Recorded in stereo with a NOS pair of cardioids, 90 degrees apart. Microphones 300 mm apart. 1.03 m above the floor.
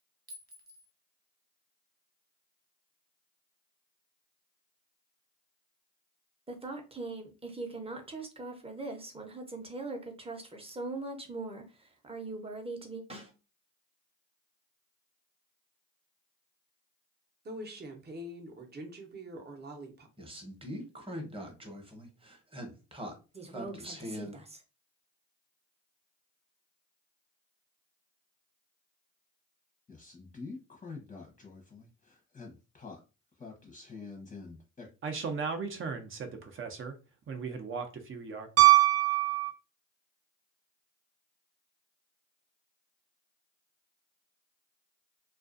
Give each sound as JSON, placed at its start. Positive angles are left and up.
{"t": 0.3, "sound": "a clink", "azimuth_deg": -30, "distance_m": 1.1}
{"t": 6.5, "sound": "a woman speaking", "azimuth_deg": -20, "distance_m": 0.7}
{"t": 13.1, "sound": "a snare drum", "azimuth_deg": -20, "distance_m": 0.9}
{"t": 17.4, "sound": "a woman speaking", "azimuth_deg": -35, "distance_m": 0.8}
{"t": 20.2, "sound": "a man speaking", "azimuth_deg": -20, "distance_m": 0.9}
{"t": 23.3, "sound": "a woman speaking", "azimuth_deg": -20, "distance_m": 0.7}
{"t": 29.9, "sound": "a man speaking", "azimuth_deg": 25, "distance_m": 0.7}
{"t": 35.0, "sound": "a man speaking", "azimuth_deg": -45, "distance_m": 0.6}
{"t": 38.6, "sound": "a piano", "azimuth_deg": -50, "distance_m": 0.8}